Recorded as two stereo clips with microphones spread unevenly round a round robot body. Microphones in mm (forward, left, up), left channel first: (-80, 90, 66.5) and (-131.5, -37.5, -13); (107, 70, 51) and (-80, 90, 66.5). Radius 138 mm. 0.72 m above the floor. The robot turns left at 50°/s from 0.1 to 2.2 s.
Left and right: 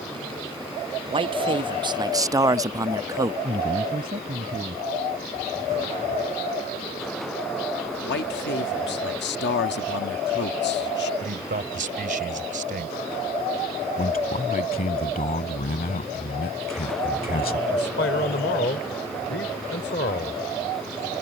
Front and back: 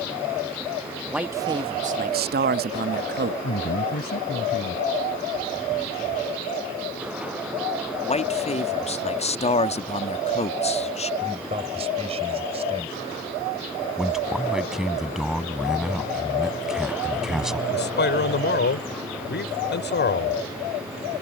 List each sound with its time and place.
1.1 s a man speaking: 95° right; by 3.3 s 150° right
3.4 s a man speaking: 50° right
8.0 s a man speaking: 40° left
11.2 s a man speaking: 120° right
14.0 s a man speaking: 85° left
17.7 s a man speaking: 15° left